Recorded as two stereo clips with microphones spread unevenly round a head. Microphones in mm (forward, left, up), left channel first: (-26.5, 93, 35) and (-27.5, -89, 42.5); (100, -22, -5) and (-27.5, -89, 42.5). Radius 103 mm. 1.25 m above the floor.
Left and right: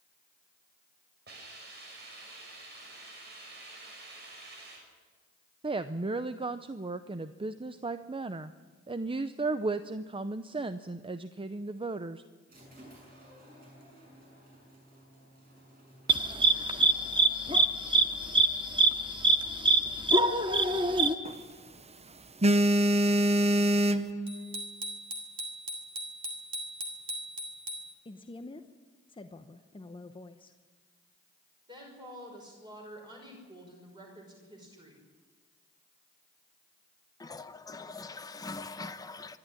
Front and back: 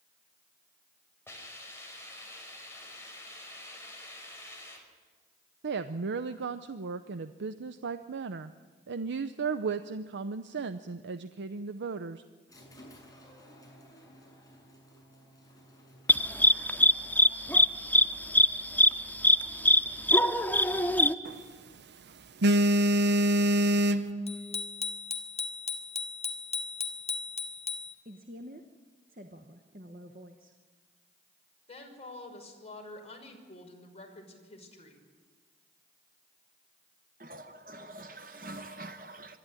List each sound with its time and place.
1.3 s a hiss: 50° right, 6 m
5.6 s a woman speaking: 155° right, 0.7 m
12.5 s a squeak: 40° right, 7 m
16.1 s a dog barking: 80° right, 0.8 m
21.2 s a phone buzzing: 145° right, 0.9 m
24.3 s a bicycle bell: 25° right, 2.5 m
28.1 s a woman speaking: 155° left, 0.9 m
31.7 s a woman speaking: 20° right, 5.5 m
37.2 s a toilet flushing: 160° left, 0.7 m